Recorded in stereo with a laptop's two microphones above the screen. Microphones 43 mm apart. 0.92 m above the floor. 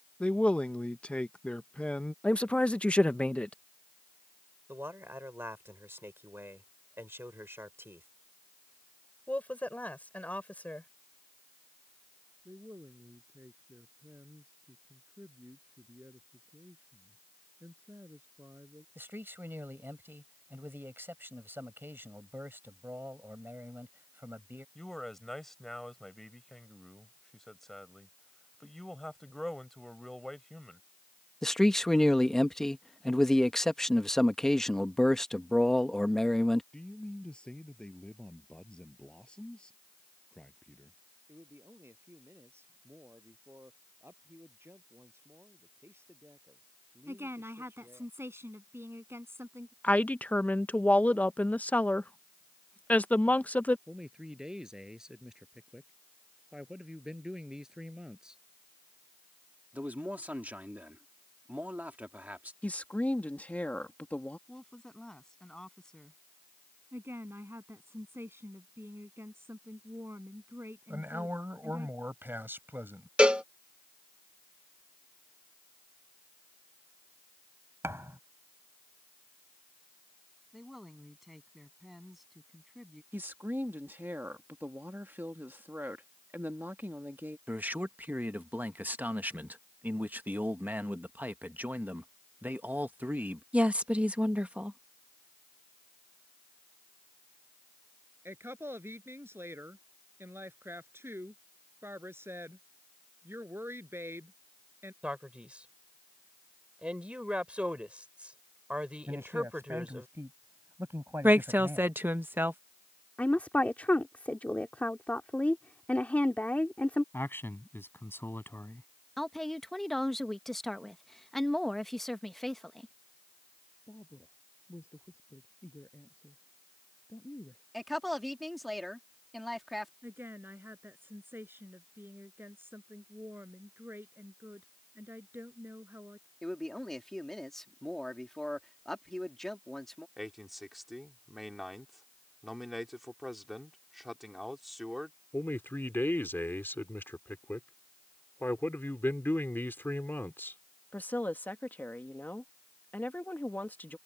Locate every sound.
0.2 s a man speaking: 30° left (ahead or behind)
2.2 s a man speaking: 30° left (ahead or behind)
4.7 s a man speaking: 65° right (ahead or behind)
9.3 s a woman speaking: 35° left (ahead or behind)
12.4 s a man speaking: 65° right (ahead or behind)
18.9 s a man speaking: 55° right (ahead or behind)
24.8 s a man speaking: 5° left (ahead or behind)
31.4 s a man speaking: 10° left (ahead or behind)
36.7 s a man speaking: 20° left (ahead or behind)
41.3 s a man speaking: 65° right (ahead or behind)
47.1 s a woman speaking: 70° right (ahead or behind)
49.8 s a woman speaking: 35° left (ahead or behind)
53.9 s a man speaking: 15° right (ahead or behind)
59.7 s a man speaking: 35° right (ahead or behind)
62.6 s a woman speaking: 35° left (ahead or behind)
64.5 s a woman speaking: 15° left (ahead or behind)
66.9 s a woman speaking: 65° right (ahead or behind)
70.9 s a man speaking: 55° right (ahead or behind)
73.2 s a cowbell: 25° right (ahead or behind)
77.8 s a thud: 80° right
80.5 s a man speaking: 5° right (ahead or behind)
83.1 s a woman speaking: 50° right (ahead or behind)
87.5 s a man speaking: 40° right (ahead or behind)
93.5 s a woman speaking: 30° right (ahead or behind)
98.2 s a woman speaking: 65° right (ahead or behind)
105.0 s a man speaking: 25° right (ahead or behind)
109.1 s a man speaking: 70° right (ahead or behind)
111.2 s a woman speaking: 50° right (ahead or behind)
113.2 s a woman speaking: 35° left (ahead or behind)
117.1 s a man speaking: 55° left (ahead or behind)
119.2 s a woman speaking: 10° left (ahead or behind)
123.9 s a woman speaking: 85° left
127.7 s a woman speaking: centre (ahead or behind)
130.0 s a woman speaking: 55° right (ahead or behind)
136.4 s a man speaking: 10° left (ahead or behind)
140.2 s a man speaking: centre (ahead or behind)
145.3 s a man speaking: 55° left (ahead or behind)
150.9 s a woman speaking: 45° left (ahead or behind)